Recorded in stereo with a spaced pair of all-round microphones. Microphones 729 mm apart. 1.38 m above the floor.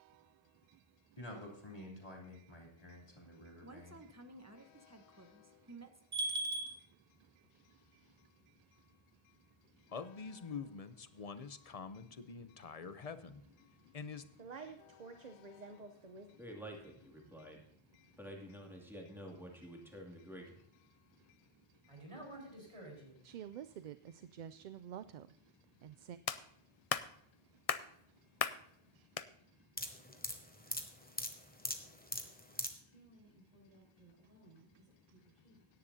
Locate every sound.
1.2 s a man speaking: 60° left (ahead or behind), 3.5 m
3.6 s a woman speaking: 20° right (ahead or behind), 1.1 m
6.1 s a bell: 55° right (ahead or behind), 1.5 m
9.9 s a man speaking: 55° left (ahead or behind), 0.8 m
14.4 s a woman speaking: 65° right (ahead or behind), 0.9 m
16.4 s a man speaking: 5° right (ahead or behind), 2.5 m
21.9 s a man speaking: 45° right (ahead or behind), 4.5 m
23.2 s a woman speaking: 85° right, 0.6 m
26.3 s a clap: 55° left (ahead or behind), 0.6 m
29.8 s dripping: 10° left (ahead or behind), 1.2 m
32.8 s a woman speaking: 85° right, 7 m